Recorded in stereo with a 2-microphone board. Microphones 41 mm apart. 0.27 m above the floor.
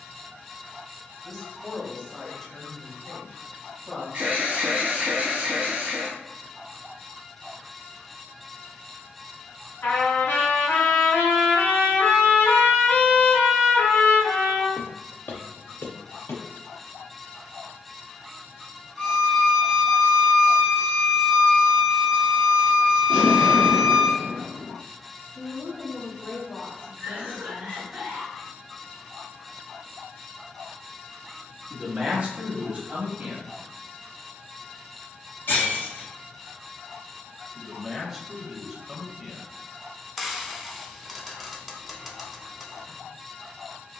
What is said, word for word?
This horrible sight turned me pink, but the master who was coming in. The master who was coming in.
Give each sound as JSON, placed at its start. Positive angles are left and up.
{"t": 1.2, "sound": "a man speaking", "side_deg": 10, "distance_m": 1.6}
{"t": 4.1, "sound": "an alarm", "side_deg": -40, "distance_m": 1.1}
{"t": 9.8, "sound": "a trumpet", "side_deg": 55, "distance_m": 1.5}
{"t": 14.8, "sound": "footsteps", "side_deg": 50, "distance_m": 0.9}
{"t": 19.0, "sound": "a violin", "side_deg": -10, "distance_m": 1.6}
{"t": 23.1, "sound": "an explosion", "side_deg": -35, "distance_m": 1.8}
{"t": 25.4, "sound": "a woman speaking", "side_deg": 30, "distance_m": 2.0}
{"t": 27.0, "sound": "a cough", "side_deg": -30, "distance_m": 1.9}
{"t": 31.7, "sound": "a man speaking", "side_deg": -35, "distance_m": 1.3}
{"t": 35.5, "sound": "breaking glass", "side_deg": 55, "distance_m": 1.9}
{"t": 37.5, "sound": "a man speaking", "side_deg": -5, "distance_m": 0.9}
{"t": 40.2, "sound": "frying", "side_deg": -5, "distance_m": 0.7}